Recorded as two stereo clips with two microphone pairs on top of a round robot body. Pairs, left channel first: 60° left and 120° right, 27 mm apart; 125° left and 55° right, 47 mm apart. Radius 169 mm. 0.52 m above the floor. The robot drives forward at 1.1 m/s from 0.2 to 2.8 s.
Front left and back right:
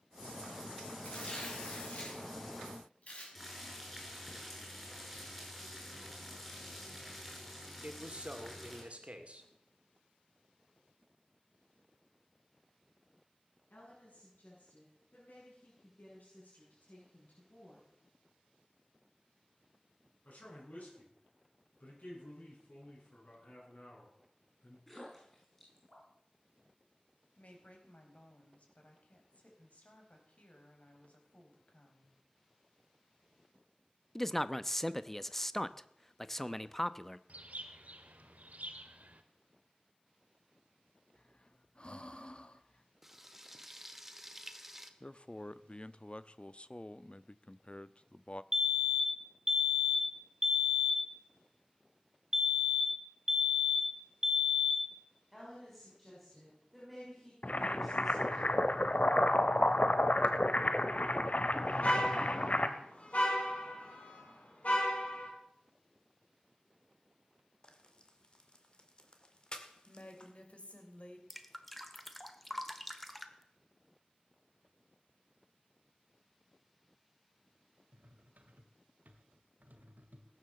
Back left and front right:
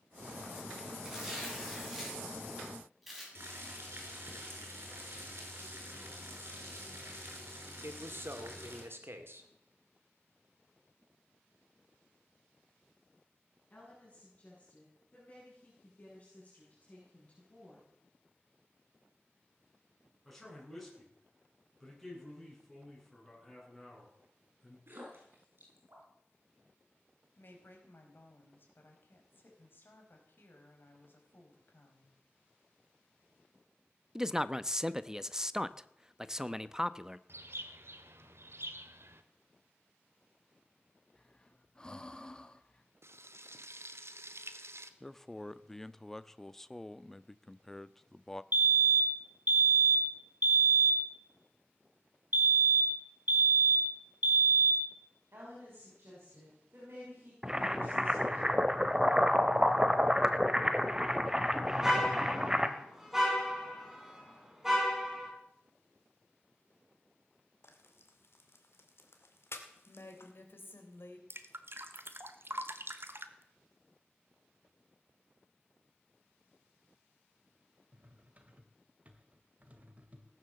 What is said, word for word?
It was so in this case. Ellen had suggested that maybe he could get her sister to take him to board. I tried whiskey, but it gave relief only for about half an hour. And may break my bones, but I can't sit in Starbucks here, and I was a fool to come. He does not run sympathy as a stunt, like so many popular. Therefore, the intellectual soul may be compared to the body. Ellen has suggested that maybe he could magnificently.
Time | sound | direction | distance
1.0 | tearing paper | 20° left | 8 m
3.4 | boiling | 25° right | 5 m
7.8 | a man speaking | 80° right | 2.5 m
13.7 | a woman speaking | 65° left | 6.5 m
20.2 | a man speaking | 35° left | 9 m
24.9 | a splash | 20° right | 7 m
27.4 | a woman speaking | 85° left | 5 m
34.1 | a man speaking | 10° left | 0.8 m
37.3 | a bird | 90° right | 0.8 m
41.1 | breathing | 60° left | 1.4 m
43.0 | frying | 35° right | 1.0 m
45.0 | a man speaking | 45° left | 0.9 m
48.5 | a fire alarm | 50° right | 2.5 m
55.3 | a woman speaking | 25° right | 5.5 m
57.4 | boiling | 20° left | 1.0 m
61.7 | a car horn | 25° left | 3.5 m
67.6 | frying | 110° left | 2.5 m
69.9 | a woman speaking | 95° left | 3.5 m
71.3 | dripping | 25° right | 1.3 m
77.9 | cutlery clinking | 115° right | 1.7 m